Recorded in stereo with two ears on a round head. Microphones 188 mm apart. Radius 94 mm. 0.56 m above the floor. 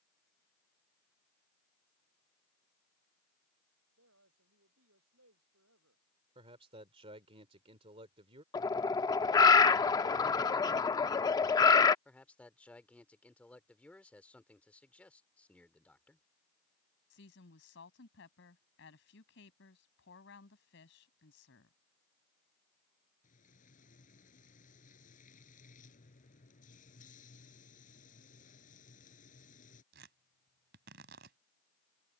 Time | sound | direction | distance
4.0 | a man speaking | 85° right | ?
6.3 | a man speaking | 30° right (ahead or behind) | ?
8.5 | a bird | 20° left (ahead or behind) | ?
12.1 | a man speaking | 5° left (ahead or behind) | ?
17.1 | a woman speaking | 65° left (ahead or behind) | ?
23.2 | frying | 40° left (ahead or behind) | ?
29.9 | tearing paper | 60° right (ahead or behind) | ?